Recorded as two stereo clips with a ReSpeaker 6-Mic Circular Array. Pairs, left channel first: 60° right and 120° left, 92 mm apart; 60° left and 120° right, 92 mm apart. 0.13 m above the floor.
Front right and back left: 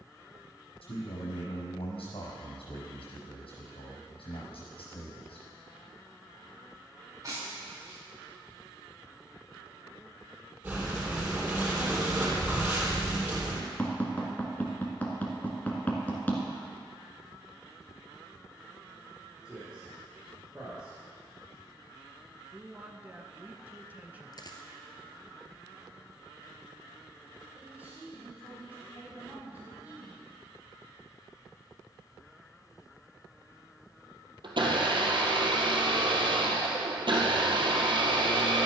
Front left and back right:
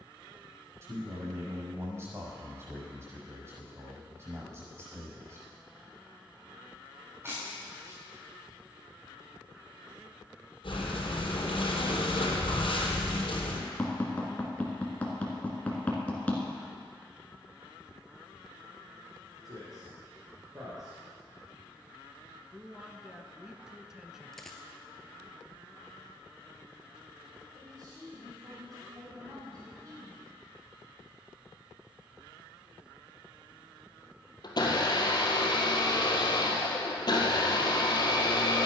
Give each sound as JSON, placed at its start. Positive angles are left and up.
{"t": 0.8, "sound": "a man speaking", "azimuth_deg": -60, "distance_m": 5.5}
{"t": 7.2, "sound": "breaking glass", "azimuth_deg": 175, "distance_m": 4.5}
{"t": 10.6, "sound": "breathing", "azimuth_deg": 50, "distance_m": 3.0}
{"t": 13.8, "sound": "tapping", "azimuth_deg": -5, "distance_m": 1.9}
{"t": 19.4, "sound": "a man speaking", "azimuth_deg": -160, "distance_m": 3.5}
{"t": 22.4, "sound": "a woman speaking", "azimuth_deg": 165, "distance_m": 1.1}
{"t": 24.3, "sound": "a dropped coin", "azimuth_deg": -25, "distance_m": 1.2}
{"t": 27.5, "sound": "a man speaking", "azimuth_deg": -170, "distance_m": 5.5}
{"t": 34.4, "sound": "a blender", "azimuth_deg": 95, "distance_m": 1.9}